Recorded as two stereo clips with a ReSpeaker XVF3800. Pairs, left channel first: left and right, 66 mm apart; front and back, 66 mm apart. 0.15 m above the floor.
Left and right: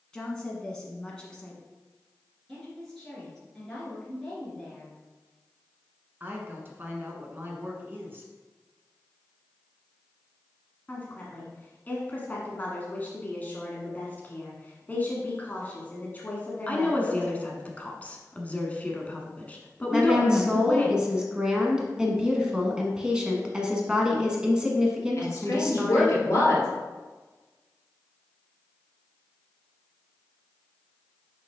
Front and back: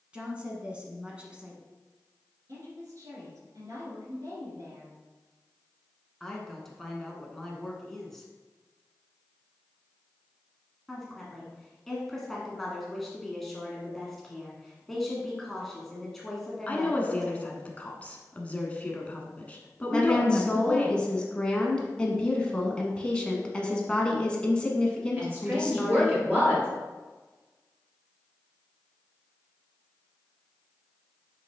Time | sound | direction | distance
0.1 | a woman speaking | 150° left | 1.1 m
2.5 | a woman speaking | 170° left | 2.5 m
6.2 | a man speaking | 80° right | 1.4 m
10.9 | a woman speaking | 85° left | 1.5 m
16.7 | a woman speaking | 45° left | 1.1 m
19.9 | a woman speaking | 40° right | 1.1 m
25.2 | a woman speaking | 125° left | 2.5 m